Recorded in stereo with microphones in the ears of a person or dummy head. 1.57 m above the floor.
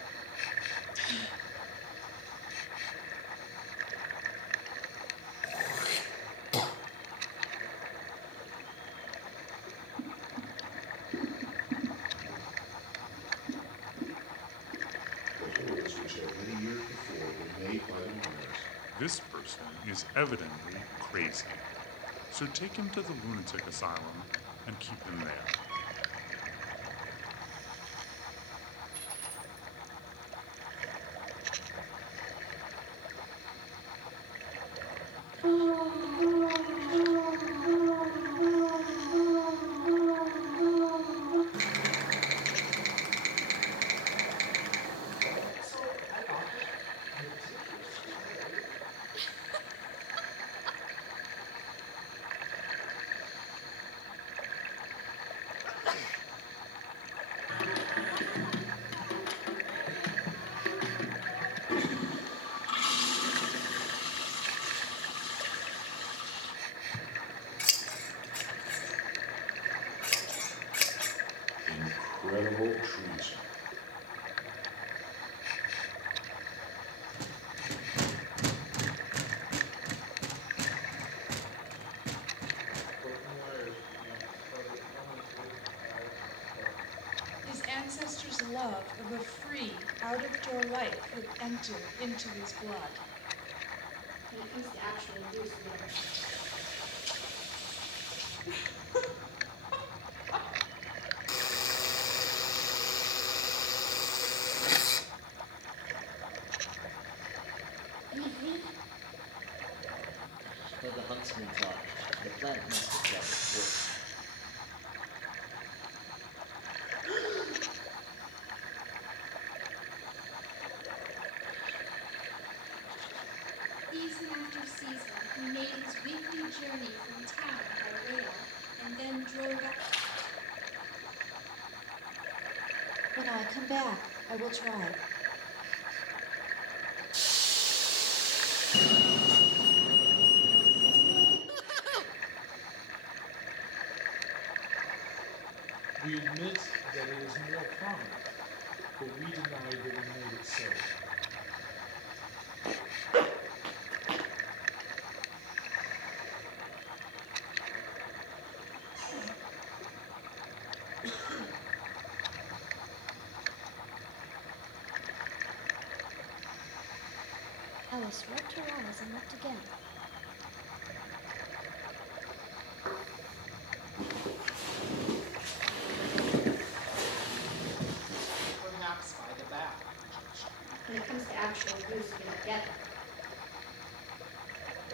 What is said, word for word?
This person is evidently crazy, so take him to the lunatic asylum and keep him there. Incredible treason. His ancestors' love of a free, out-of-door life had entered into his blood. He used to actually do so. Where the huntsman thought the plant must have got worse. Season after season, he made his weekly journey from town by rail and then drove up. When I come back, I will try. We admit that it is more common, but we deny that we made it so. Alice rubbed her eyes and looked again. Perhaps by the back. When it comes to actual use, you don't get it.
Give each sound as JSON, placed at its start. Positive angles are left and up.
{"t": 0.9, "sound": "a gasp", "side_deg": 35, "distance_m": 1.0}
{"t": 5.4, "sound": "throat clearing", "side_deg": 25, "distance_m": 2.0}
{"t": 10.0, "sound": "boiling", "side_deg": -50, "distance_m": 2.5}
{"t": 15.3, "sound": "a man speaking", "side_deg": -45, "distance_m": 5.0}
{"t": 18.9, "sound": "a man speaking", "side_deg": 80, "distance_m": 0.5}
{"t": 25.7, "sound": "a violin", "side_deg": -10, "distance_m": 2.5}
{"t": 28.9, "sound": "a dropped coin", "side_deg": -60, "distance_m": 4.0}
{"t": 35.4, "sound": "an alarm", "side_deg": -35, "distance_m": 1.0}
{"t": 41.5, "sound": "typing on a keyboard", "side_deg": -75, "distance_m": 1.7}
{"t": 45.6, "sound": "a man speaking", "side_deg": 40, "distance_m": 8.5}
{"t": 49.1, "sound": "laughter", "side_deg": -65, "distance_m": 0.9}
{"t": 55.6, "sound": "a sneeze", "side_deg": 65, "distance_m": 0.6}
{"t": 57.5, "sound": "singing", "side_deg": 60, "distance_m": 0.9}
{"t": 61.7, "sound": "a toilet flushing", "side_deg": 30, "distance_m": 1.1}
{"t": 66.9, "sound": "scissors", "side_deg": 5, "distance_m": 0.8}
{"t": 71.7, "sound": "a man speaking", "side_deg": -20, "distance_m": 3.5}
{"t": 77.1, "sound": "a rattle", "side_deg": -50, "distance_m": 0.9}
{"t": 83.0, "sound": "a man speaking", "side_deg": 25, "distance_m": 8.0}
{"t": 87.5, "sound": "a woman speaking", "side_deg": 0, "distance_m": 2.5}
{"t": 94.3, "sound": "a woman speaking", "side_deg": -65, "distance_m": 5.0}
{"t": 95.9, "sound": "frying", "side_deg": -45, "distance_m": 6.5}
{"t": 98.5, "sound": "laughter", "side_deg": 55, "distance_m": 1.1}
{"t": 101.3, "sound": "a buzzer", "side_deg": 15, "distance_m": 0.6}
{"t": 108.1, "sound": "a child speaking", "side_deg": -45, "distance_m": 1.1}
{"t": 110.8, "sound": "a man speaking", "side_deg": -30, "distance_m": 1.8}
{"t": 112.7, "sound": "a camera shutter", "side_deg": -55, "distance_m": 3.0}
{"t": 117.0, "sound": "breathing", "side_deg": 25, "distance_m": 4.0}
{"t": 123.9, "sound": "a woman speaking", "side_deg": -75, "distance_m": 5.0}
{"t": 129.8, "sound": "a splash", "side_deg": 20, "distance_m": 1.9}
{"t": 133.2, "sound": "a woman speaking", "side_deg": -20, "distance_m": 1.4}
{"t": 137.1, "sound": "a hiss", "side_deg": -60, "distance_m": 2.0}
{"t": 138.7, "sound": "a fire alarm", "side_deg": 45, "distance_m": 1.6}
{"t": 141.5, "sound": "laughter", "side_deg": -70, "distance_m": 0.6}
{"t": 146.0, "sound": "a man speaking", "side_deg": -5, "distance_m": 1.4}
{"t": 152.7, "sound": "a zipper", "side_deg": -30, "distance_m": 0.9}
{"t": 158.9, "sound": "a cupboard door", "side_deg": -65, "distance_m": 4.5}
{"t": 161.0, "sound": "a cough", "side_deg": -15, "distance_m": 2.5}
{"t": 167.9, "sound": "a woman speaking", "side_deg": -45, "distance_m": 1.1}
{"t": 172.8, "sound": "footsteps", "side_deg": -55, "distance_m": 5.0}
{"t": 178.6, "sound": "a woman speaking", "side_deg": -30, "distance_m": 3.5}
{"t": 180.9, "sound": "a woman speaking", "side_deg": -10, "distance_m": 9.0}